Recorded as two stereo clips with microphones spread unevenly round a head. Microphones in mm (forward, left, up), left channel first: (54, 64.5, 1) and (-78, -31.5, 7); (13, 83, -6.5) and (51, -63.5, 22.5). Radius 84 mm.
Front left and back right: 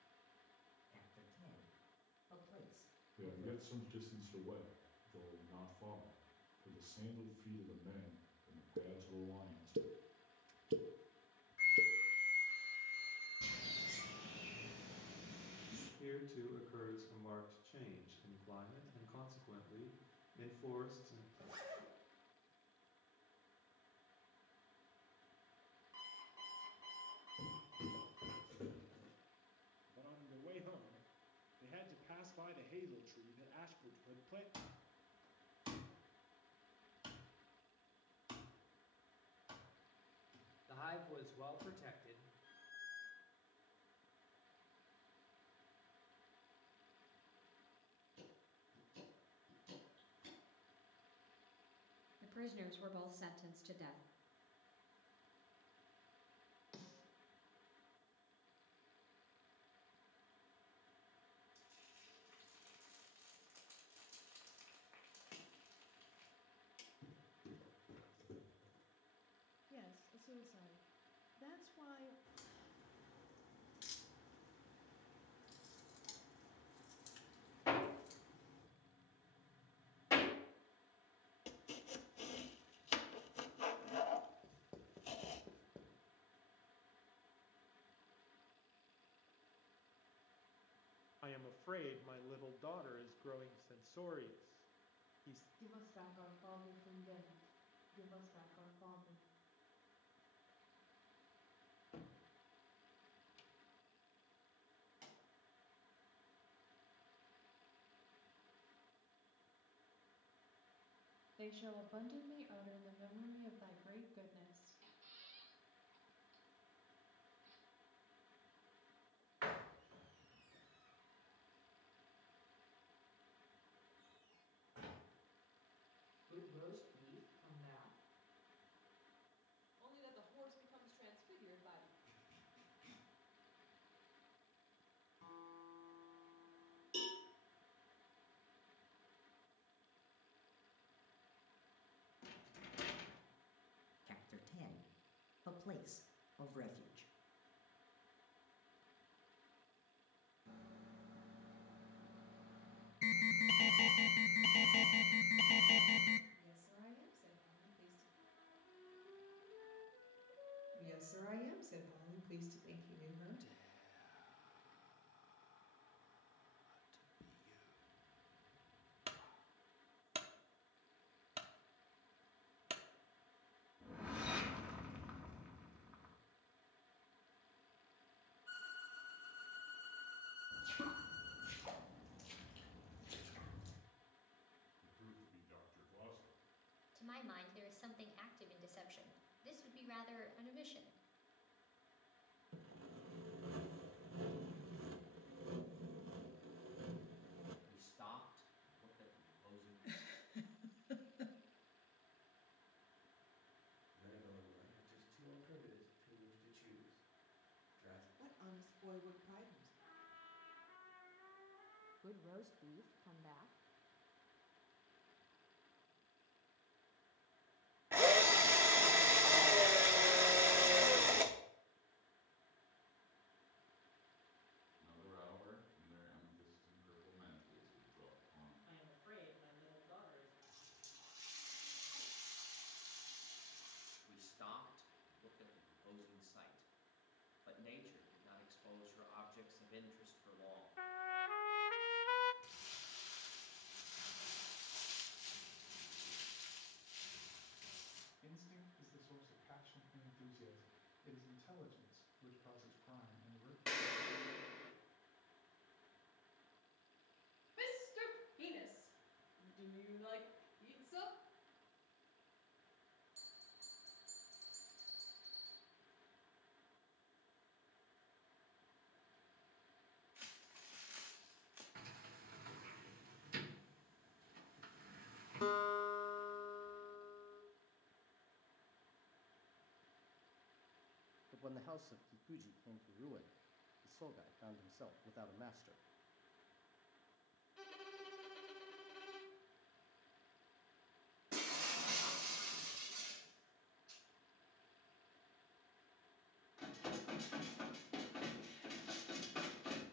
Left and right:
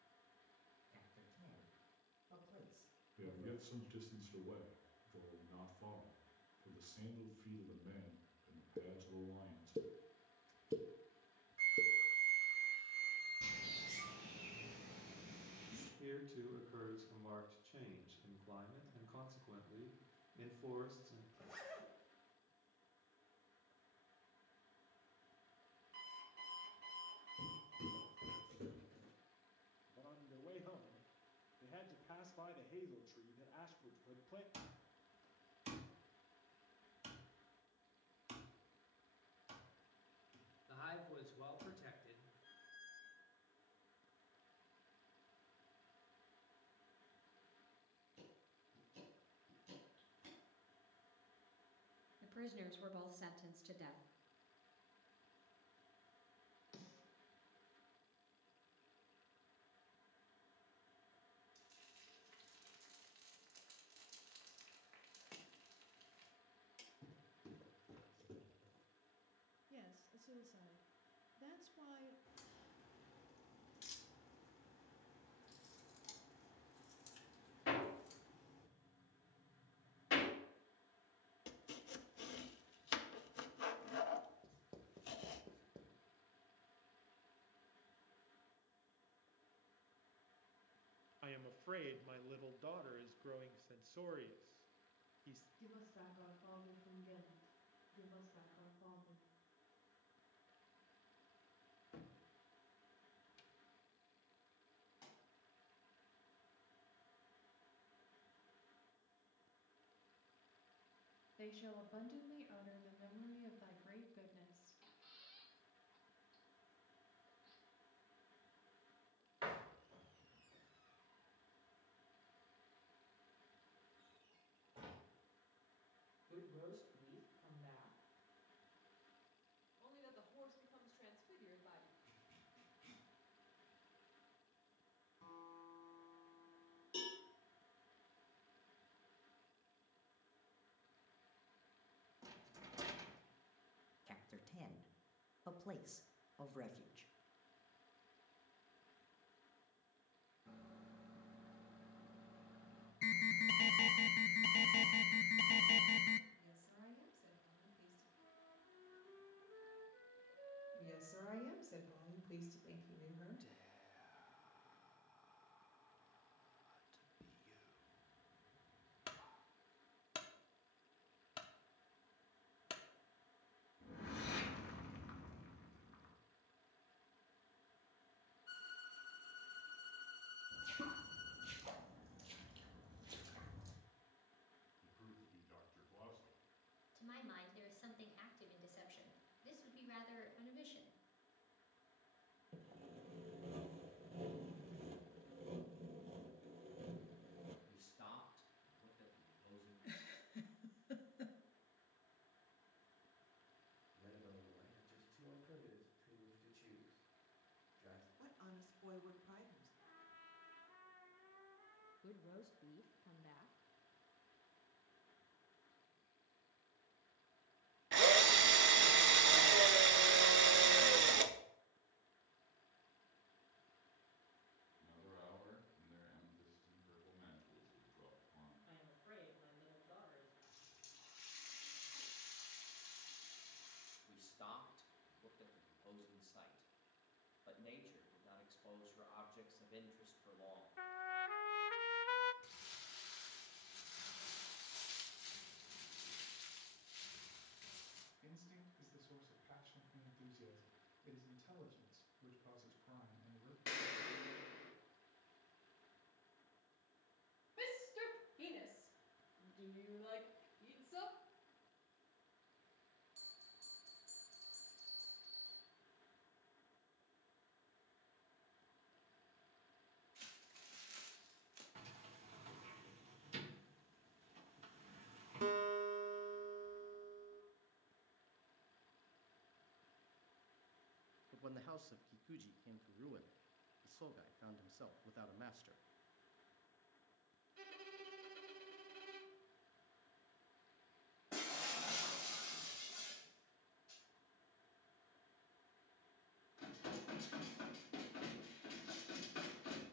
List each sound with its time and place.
0.9 s a man speaking: 45° right, 1.9 m
3.2 s a man speaking: 75° right, 2.0 m
8.8 s a pop: 145° right, 0.6 m
11.6 s a flute: 25° right, 0.8 m
13.4 s a bird: 115° right, 6 m
16.0 s a man speaking: 25° right, 1.4 m
21.3 s a zipper: 150° right, 1.4 m
25.9 s an alarm clock: 70° right, 5 m
27.4 s footsteps: 65° right, 6 m
29.9 s a man speaking: 175° left, 1.1 m
34.5 s an alarm clock: 90° right, 1.3 m
40.7 s a man speaking: 110° left, 1.6 m
42.4 s a squeak: 145° left, 3.5 m
48.2 s ticking: 125° right, 5 m
52.2 s a woman speaking: 105° right, 1.1 m
56.7 s a snare drum: 120° left, 2 m
61.5 s frying: 70° right, 1.6 m
65.3 s chopping: 15° left, 2.5 m
67.0 s footsteps: 15° left, 3.5 m; by 68.8 s 30° right, 4.5 m
69.7 s a woman speaking: 45° right, 0.9 m
72.2 s a crack: 55° left, 2 m
77.7 s hammering: 110° left, 2.5 m
81.5 s chopping: 90° left, 0.6 m
84.4 s writing: 70° right, 0.7 m
91.2 s a woman speaking: 40° right, 0.7 m
95.6 s a woman speaking: 115° left, 2.0 m
101.9 s a cupboard door: 85° left, 0.8 m
105.0 s a pop: 170° left, 3.5 m
111.4 s a woman speaking: 155° left, 1.5 m
114.8 s a squeak: 145° right, 1.0 m
119.4 s a door slam: 140° right, 2.5 m
126.3 s a woman speaking: 125° right, 3 m
129.8 s a woman speaking: 160° left, 1.9 m
132.0 s a zipper: 95° right, 2 m
135.2 s a guitar: 50° left, 3.5 m
136.9 s a cowbell: 170° left, 3 m
142.2 s a rattle: 5° right, 1.0 m
144.1 s a man speaking: 10° left, 1.1 m
150.4 s a microwave: 155° right, 1.5 m
153.0 s an alarm: 90° left, 0.6 m
156.3 s a woman speaking: 95° right, 2.5 m
158.2 s a flute: 90° right, 4.5 m
160.7 s a woman speaking: straight behind, 2 m
163.4 s whispering: 15° left, 0.5 m
169.1 s a clunk: 160° left, 0.7 m
173.8 s a whoosh: 135° left, 1.6 m
178.5 s a violin: 140° left, 2.5 m
180.5 s footsteps: 95° right, 2.5 m; by 183.7 s 15° right, 2.5 m
184.8 s a man speaking: 170° right, 3.5 m
186.9 s a woman speaking: 130° left, 2 m
192.5 s sawing: 130° right, 0.5 m
197.7 s a man speaking: 120° left, 3 m
199.8 s a giggle: 75° left, 0.9 m
203.9 s a man speaking: 145° right, 3.5 m
208.2 s a woman speaking: 95° right, 1.3 m
209.8 s a trumpet: 120° right, 2 m
212.0 s a woman speaking: 145° left, 0.6 m
217.9 s a drill: 65° right, 0.7 m
224.8 s a man speaking: 155° left, 5 m
228.7 s a woman speaking: 120° right, 4 m
230.4 s a running tap: 150° left, 1.7 m
234.1 s a man speaking: 45° left, 2.5 m
240.8 s a trumpet: 80° left, 0.5 m
242.4 s crumpling: 85° left, 1.6 m
248.2 s a man speaking: 45° right, 3 m
253.7 s an explosion: 125° left, 2 m
257.6 s a shout: 45° left, 1.7 m
263.2 s a bell: 100° right, 1.2 m
270.1 s crumpling: 70° right, 1.7 m
271.8 s a sliding door: 115° right, 0.5 m
275.4 s a guitar: 30° right, 0.7 m
281.3 s a man speaking: 70° right, 0.5 m
287.6 s a violin: 60° right, 1.0 m
291.3 s breaking glass: 170° right, 5 m
296.6 s dishes clattering: 125° left, 3 m